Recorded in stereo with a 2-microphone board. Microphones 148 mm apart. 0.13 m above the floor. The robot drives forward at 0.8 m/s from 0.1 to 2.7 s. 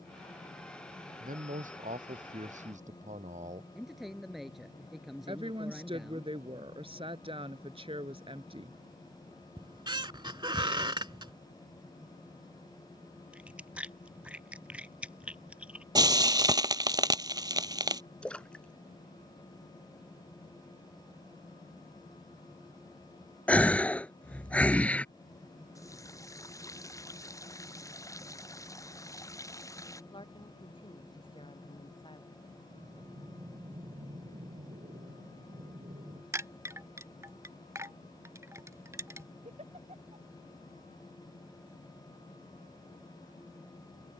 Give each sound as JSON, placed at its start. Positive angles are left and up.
{"t": 1.2, "sound": "a man speaking", "side_deg": -65}
{"t": 3.8, "sound": "a man speaking", "side_deg": 0}
{"t": 5.3, "sound": "a woman speaking", "side_deg": -35}
{"t": 9.6, "sound": "a squeak", "side_deg": -30}
{"t": 13.3, "sound": "chewing", "side_deg": -10}
{"t": 15.9, "sound": "frying", "side_deg": -25}
{"t": 18.2, "sound": "a splash", "side_deg": 10}
{"t": 23.5, "sound": "a gasp", "side_deg": 10}
{"t": 25.8, "sound": "a running tap", "side_deg": 20}
{"t": 30.1, "sound": "a woman speaking", "side_deg": 35}
{"t": 32.7, "sound": "breathing", "side_deg": -65}
{"t": 36.3, "sound": "a chime", "side_deg": -20}
{"t": 39.5, "sound": "a giggle", "side_deg": -45}